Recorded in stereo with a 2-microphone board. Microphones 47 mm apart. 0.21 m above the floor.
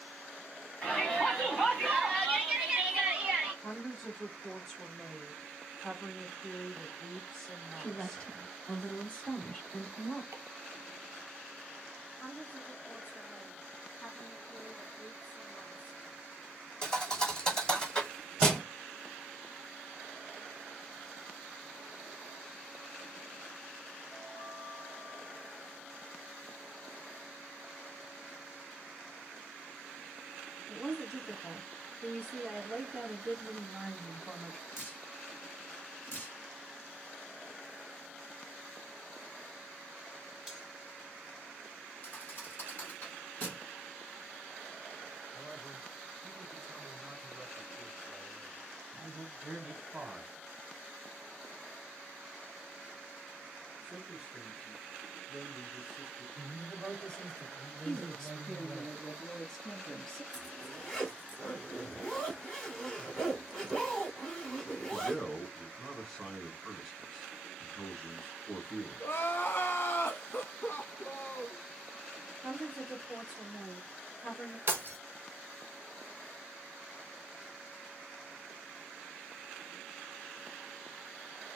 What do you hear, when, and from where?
0.8 s a shout: 35° left (ahead or behind), 1.8 m; by 3.5 s 25° right (ahead or behind), 1.7 m
3.6 s a woman speaking: 10° left (ahead or behind), 1.2 m
7.8 s a woman speaking: 25° left (ahead or behind), 1.2 m
10.3 s chopping: 70° right (ahead or behind), 0.8 m
12.2 s a woman speaking: 40° left (ahead or behind), 1.6 m
16.8 s a thud: 20° left (ahead or behind), 1.1 m
24.1 s a chime: 25° left (ahead or behind), 1.0 m
30.7 s a woman speaking: 5° left (ahead or behind), 1.6 m
34.7 s dripping: 50° left (ahead or behind), 1.3 m
40.5 s cutlery clinking: 10° right (ahead or behind), 0.5 m
42.0 s a thud: 45° left (ahead or behind), 1.2 m
45.3 s a man speaking: 20° left (ahead or behind), 1.7 m
48.9 s a man speaking: 35° right (ahead or behind), 1.1 m
53.8 s a man speaking: 20° right (ahead or behind), 1.4 m
56.4 s a man speaking: 25° left (ahead or behind), 1.7 m
57.9 s a woman speaking: 15° left (ahead or behind), 1.6 m
60.3 s a zipper: 10° left (ahead or behind), 1.1 m
64.9 s a man speaking: 10° left (ahead or behind), 1.7 m
69.0 s crying: 60° left (ahead or behind), 0.5 m
72.4 s a woman speaking: 30° left (ahead or behind), 1.2 m
74.7 s breaking glass: 55° right (ahead or behind), 0.8 m